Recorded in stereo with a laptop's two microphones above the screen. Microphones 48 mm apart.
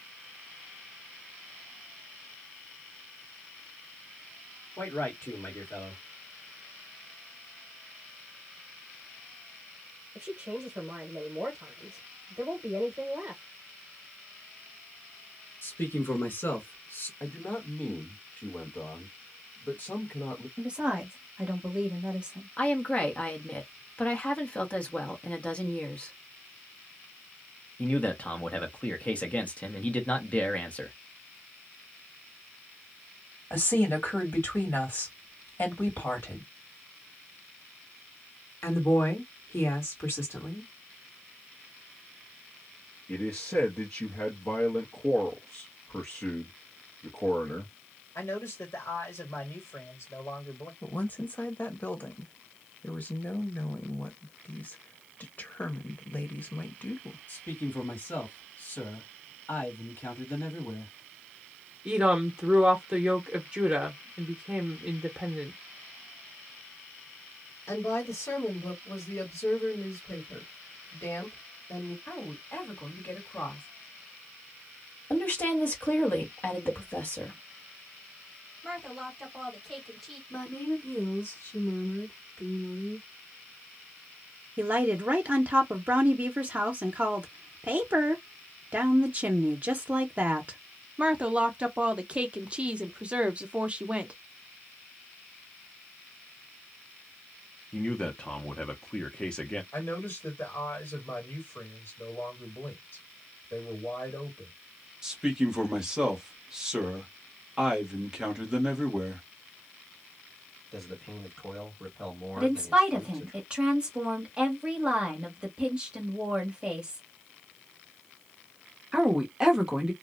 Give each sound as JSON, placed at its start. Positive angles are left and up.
{"t": 4.8, "sound": "a man speaking", "side_deg": 65, "distance_m": 1.3}
{"t": 10.2, "sound": "a woman speaking", "side_deg": -30, "distance_m": 0.9}
{"t": 15.6, "sound": "a man speaking", "side_deg": 55, "distance_m": 1.4}
{"t": 17.2, "sound": "a man speaking", "side_deg": 40, "distance_m": 1.1}
{"t": 20.6, "sound": "a woman speaking", "side_deg": -25, "distance_m": 0.9}
{"t": 22.6, "sound": "a woman speaking", "side_deg": 30, "distance_m": 0.8}
{"t": 27.8, "sound": "a man speaking", "side_deg": 30, "distance_m": 0.7}
{"t": 33.5, "sound": "a woman speaking", "side_deg": 50, "distance_m": 1.7}
{"t": 38.6, "sound": "a woman speaking", "side_deg": 60, "distance_m": 1.3}
{"t": 43.1, "sound": "a man speaking", "side_deg": 40, "distance_m": 0.7}
{"t": 48.1, "sound": "a man speaking", "side_deg": 70, "distance_m": 1.3}
{"t": 50.8, "sound": "a woman speaking", "side_deg": 40, "distance_m": 0.8}
{"t": 57.3, "sound": "a man speaking", "side_deg": 55, "distance_m": 1.7}
{"t": 61.9, "sound": "a woman speaking", "side_deg": -15, "distance_m": 0.7}
{"t": 67.7, "sound": "a woman speaking", "side_deg": 80, "distance_m": 1.3}
{"t": 72.0, "sound": "a woman speaking", "side_deg": 55, "distance_m": 1.4}
{"t": 75.1, "sound": "a woman speaking", "side_deg": 45, "distance_m": 1.4}
{"t": 78.6, "sound": "a woman speaking", "side_deg": 5, "distance_m": 1.1}
{"t": 80.3, "sound": "a woman speaking", "side_deg": 60, "distance_m": 1.6}
{"t": 84.6, "sound": "a woman speaking", "side_deg": -35, "distance_m": 0.6}
{"t": 91.0, "sound": "a woman speaking", "side_deg": -25, "distance_m": 0.5}
{"t": 97.7, "sound": "a man speaking", "side_deg": 20, "distance_m": 0.6}
{"t": 99.7, "sound": "a man speaking", "side_deg": 55, "distance_m": 1.6}
{"t": 105.0, "sound": "a man speaking", "side_deg": -15, "distance_m": 0.9}
{"t": 110.7, "sound": "a man speaking", "side_deg": 5, "distance_m": 1.1}
{"t": 112.4, "sound": "a woman speaking", "side_deg": -20, "distance_m": 1.0}
{"t": 118.9, "sound": "a woman speaking", "side_deg": -15, "distance_m": 0.7}